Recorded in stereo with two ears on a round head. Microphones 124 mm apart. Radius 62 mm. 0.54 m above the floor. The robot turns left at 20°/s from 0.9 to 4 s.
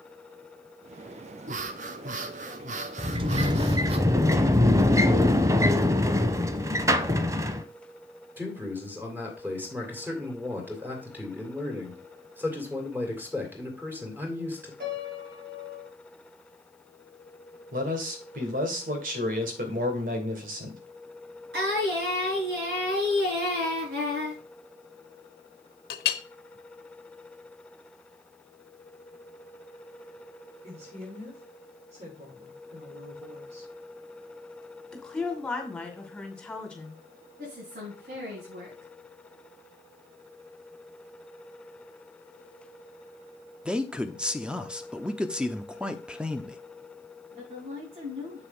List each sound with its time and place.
1.5 s breathing: 80° right, 0.8 m; by 4.0 s 130° right, 0.8 m
3.0 s a sliding door: 40° right (ahead or behind), 0.6 m; by 7.6 s 20° right (ahead or behind), 0.6 m
8.4 s a man speaking: 10° right (ahead or behind), 2.5 m
14.8 s a piano: 75° right (ahead or behind), 5 m
17.7 s a man speaking: 60° right (ahead or behind), 2.5 m
21.5 s singing: 85° right, 5.5 m
25.9 s a clink: 75° left (ahead or behind), 1.0 m
30.6 s a woman speaking: 45° right (ahead or behind), 5.5 m
34.9 s a woman speaking: 10° left (ahead or behind), 2 m
37.4 s a woman speaking: 75° right (ahead or behind), 4 m
43.6 s a man speaking: 5° right (ahead or behind), 0.7 m
47.3 s a woman speaking: 45° right (ahead or behind), 4.5 m